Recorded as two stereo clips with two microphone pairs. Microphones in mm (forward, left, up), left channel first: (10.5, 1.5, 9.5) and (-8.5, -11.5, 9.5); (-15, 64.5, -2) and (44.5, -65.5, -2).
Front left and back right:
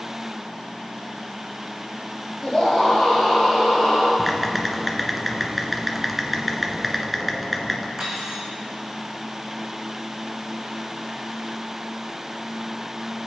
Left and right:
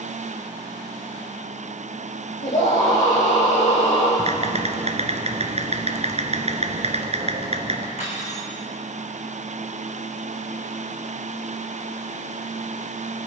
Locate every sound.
2.4 s a scream: 110° left, 4 m; by 4.1 s 145° left, 3 m
4.2 s typing on a keyboard: 60° right, 1.8 m
8.0 s cutlery clinking: 150° left, 5.5 m